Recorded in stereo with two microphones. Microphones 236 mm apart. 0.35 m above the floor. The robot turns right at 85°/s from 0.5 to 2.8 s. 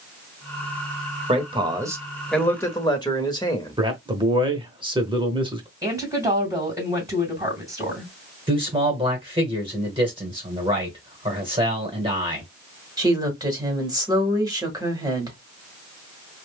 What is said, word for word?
Frank paused and looked at the letter in his hand. "Drat the boy," said little Missus Ann took a dollar bill and went to a department store. Two small black figures in the distance on the right are Hassel and I. She looked at him and slowly shook her head.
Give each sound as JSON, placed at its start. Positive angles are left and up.
{"t": 1.3, "sound": "a man speaking", "side_deg": -25, "distance_m": 0.9}
{"t": 3.8, "sound": "a man speaking", "side_deg": -20, "distance_m": 0.8}
{"t": 5.8, "sound": "a woman speaking", "side_deg": -15, "distance_m": 2.0}
{"t": 8.5, "sound": "a man speaking", "side_deg": -20, "distance_m": 1.4}
{"t": 13.0, "sound": "a woman speaking", "side_deg": -15, "distance_m": 1.3}